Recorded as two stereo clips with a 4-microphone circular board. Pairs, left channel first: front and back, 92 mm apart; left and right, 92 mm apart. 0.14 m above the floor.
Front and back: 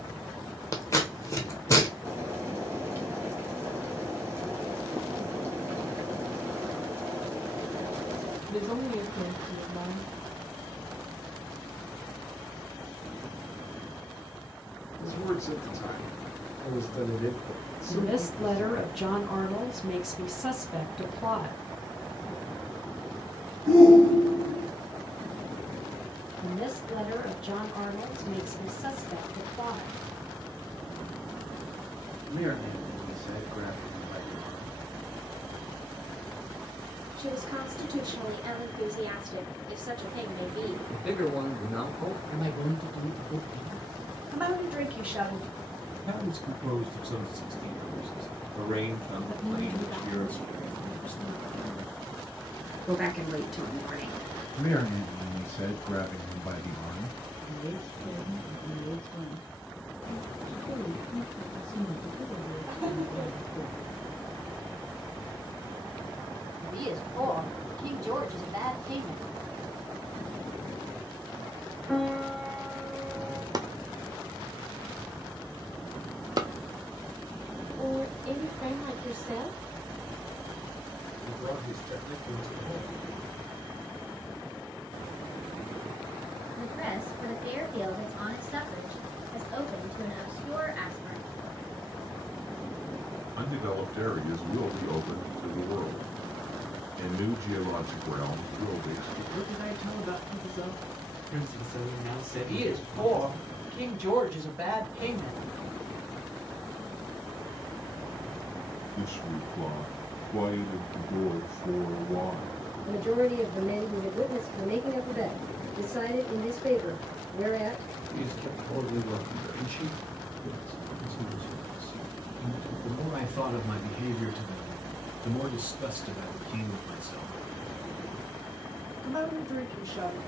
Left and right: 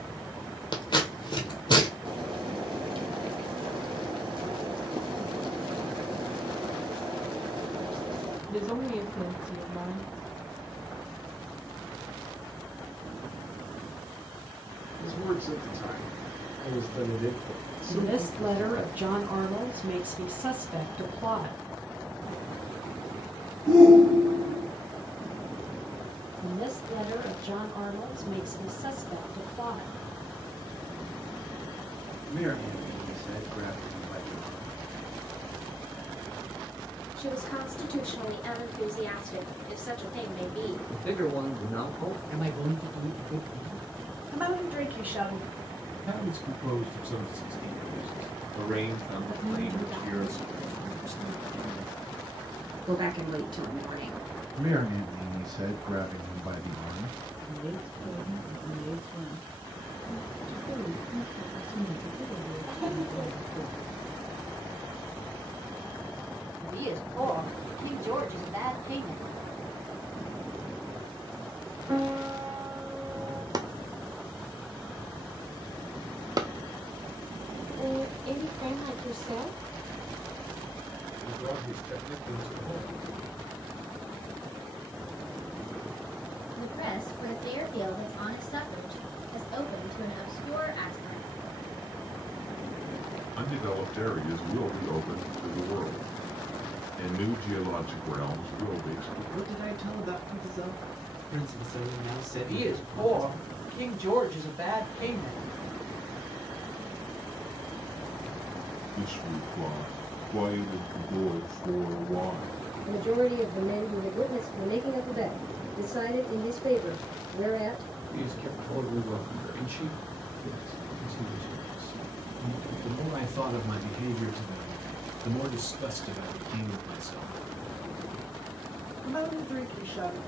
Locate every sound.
0.7 s scissors: 60° left, 1.0 m
2.0 s boiling: 115° right, 1.2 m
8.5 s a woman speaking: 150° right, 1.1 m
15.0 s a man speaking: 40° right, 1.4 m
17.9 s a woman speaking: 105° right, 1.3 m
23.7 s a shout: 160° left, 1.9 m
26.4 s a woman speaking: 105° right, 1.9 m
32.3 s a man speaking: 170° left, 1.9 m
37.2 s a woman speaking: 165° left, 1.9 m
40.9 s a man speaking: 110° left, 1.5 m
42.3 s a man speaking: 165° right, 2.5 m
44.3 s a woman speaking: 125° right, 1.2 m
46.1 s a man speaking: 170° right, 2 m
49.3 s a woman speaking: 65° right, 1.4 m
52.9 s a woman speaking: 95° right, 1.7 m
54.6 s a man speaking: 55° right, 1.7 m
57.4 s a woman speaking: 160° right, 1.9 m
62.7 s laughter: 160° right, 1.2 m
66.6 s a woman speaking: 145° right, 1.9 m
71.9 s a piano: 85° right, 1.0 m
73.5 s chopping: 135° right, 0.5 m
77.8 s a woman speaking: 120° right, 2.5 m
81.2 s a man speaking: 160° right, 1.7 m
86.6 s a woman speaking: 110° left, 1.7 m
93.4 s a man speaking: 150° left, 1.4 m
99.3 s a man speaking: 110° right, 2.5 m
102.3 s a woman speaking: 130° right, 2.5 m
109.0 s a man speaking: 10° left, 1.7 m
112.8 s a woman speaking: 120° right, 2.5 m
118.1 s a man speaking: 50° right, 1.7 m
122.8 s a man speaking: 115° right, 1.3 m
129.0 s a woman speaking: 155° left, 1.5 m